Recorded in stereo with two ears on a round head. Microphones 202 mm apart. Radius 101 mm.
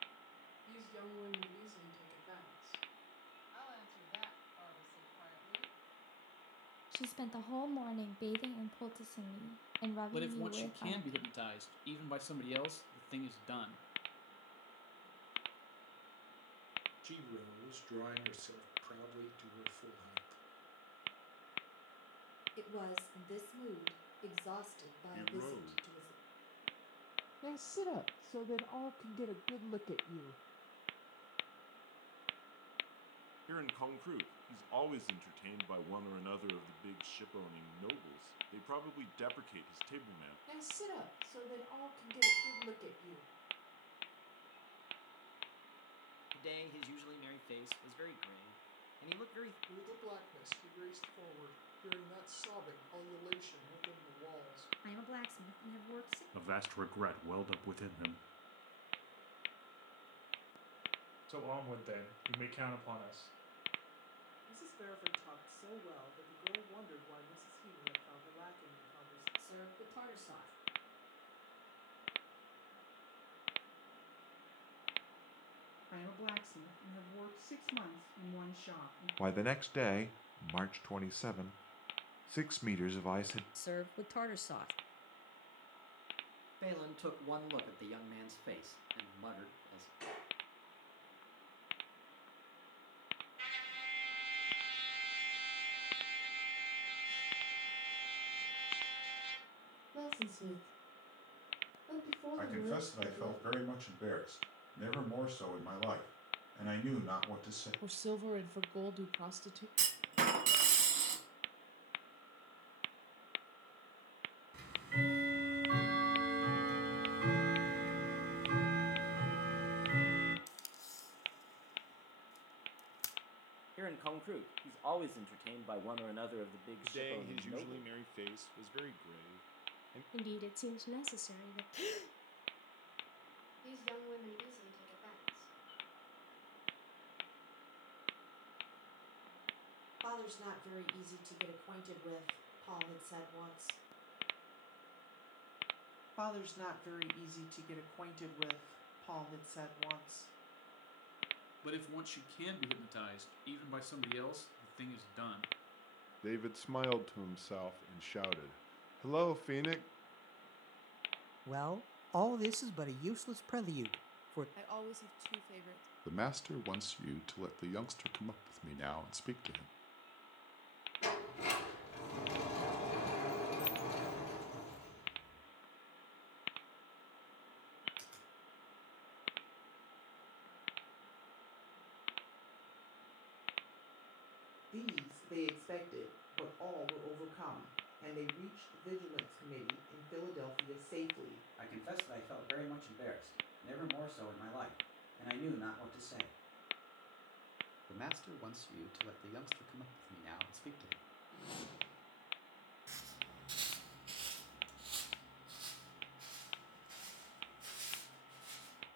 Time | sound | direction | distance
0.7 | a woman speaking | 20° right (ahead or behind) | 5 m
3.5 | a woman speaking | 5° left (ahead or behind) | 6 m
6.9 | a woman speaking | 15° left (ahead or behind) | 1.0 m
10.1 | a man speaking | 25° left (ahead or behind) | 1.2 m
17.0 | a man speaking | 60° right (ahead or behind) | 2.5 m
22.6 | a woman speaking | 30° left (ahead or behind) | 4 m
25.1 | a man speaking | 60° left (ahead or behind) | 1.4 m
27.4 | a woman speaking | 15° left (ahead or behind) | 0.5 m
33.5 | a man speaking | 80° right | 1.0 m
40.5 | a woman speaking | 15° right (ahead or behind) | 4 m
42.2 | a bell | 60° right (ahead or behind) | 2 m
46.3 | a man speaking | 70° left (ahead or behind) | 1.4 m
49.7 | a woman speaking | 20° right (ahead or behind) | 3.5 m
54.8 | a woman speaking | 45° left (ahead or behind) | 1.3 m
56.3 | a man speaking | 65° right (ahead or behind) | 1.4 m
61.3 | a man speaking | 25° right (ahead or behind) | 2.5 m
64.5 | a woman speaking | 10° right (ahead or behind) | 3 m
69.4 | a woman speaking | 30° right (ahead or behind) | 3 m
75.9 | a woman speaking | 40° left (ahead or behind) | 1.9 m
79.2 | a man speaking | 5° left (ahead or behind) | 0.8 m
83.5 | a woman speaking | 35° left (ahead or behind) | 0.8 m
86.6 | a man speaking | 55° right (ahead or behind) | 2 m
90.0 | a gunshot | 5° left (ahead or behind) | 4.5 m
93.4 | a trumpet | 30° right (ahead or behind) | 6.5 m
99.9 | a woman speaking | 15° right (ahead or behind) | 4 m
102.4 | a man speaking | centre (ahead or behind) | 6 m
107.8 | a woman speaking | 25° right (ahead or behind) | 1.3 m
109.8 | a clunk | 35° right (ahead or behind) | 2 m
114.5 | ticking | 45° right (ahead or behind) | 3 m
120.5 | tape being pulled | 15° left (ahead or behind) | 0.7 m
123.8 | a man speaking | 10° right (ahead or behind) | 1.5 m
126.8 | a man speaking | 35° right (ahead or behind) | 0.8 m
130.1 | a woman speaking | 40° left (ahead or behind) | 1.3 m
131.7 | a gasp | 30° left (ahead or behind) | 0.6 m
133.6 | a woman speaking | 5° left (ahead or behind) | 6.5 m
140.0 | a woman speaking | 20° right (ahead or behind) | 4 m
146.2 | a woman speaking | 5° left (ahead or behind) | 2.5 m
151.6 | a man speaking | 50° left (ahead or behind) | 1.8 m
156.2 | a man speaking | centre (ahead or behind) | 0.8 m
161.5 | a man speaking | 15° right (ahead or behind) | 0.5 m
164.6 | a woman speaking | 30° right (ahead or behind) | 0.9 m
166.1 | a man speaking | centre (ahead or behind) | 1.1 m
171.0 | a sliding door | 30° left (ahead or behind) | 4.5 m
178.0 | a finger snap | 5° right (ahead or behind) | 4.5 m
184.7 | a woman speaking | 10° right (ahead or behind) | 3 m
191.6 | a man speaking | 5° left (ahead or behind) | 5 m
197.9 | a man speaking | 5° right (ahead or behind) | 2.5 m
201.3 | a whoosh | 20° left (ahead or behind) | 1.2 m
202.9 | footsteps | 10° right (ahead or behind) | 1.1 m